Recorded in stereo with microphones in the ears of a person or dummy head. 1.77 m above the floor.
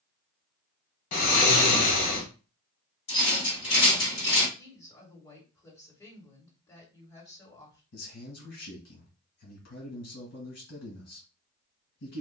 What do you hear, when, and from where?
1.1 s snoring: 40° left (ahead or behind), 1.0 m
3.1 s a rattle: 30° left (ahead or behind), 2.5 m
4.6 s a woman speaking: 20° left (ahead or behind), 2 m
7.9 s a man speaking: 60° left (ahead or behind), 2.0 m